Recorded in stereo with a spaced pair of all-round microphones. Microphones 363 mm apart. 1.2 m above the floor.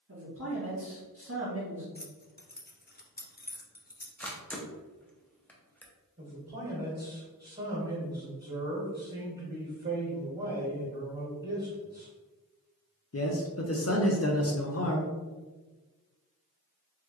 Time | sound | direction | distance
0.1 | a man speaking | 45° right (ahead or behind) | 1.3 m
1.9 | keys jangling | 25° left (ahead or behind) | 0.6 m
4.2 | a camera shutter | 5° left (ahead or behind) | 0.7 m
6.2 | a man speaking | 30° right (ahead or behind) | 1.6 m
13.1 | a man speaking | 40° left (ahead or behind) | 0.6 m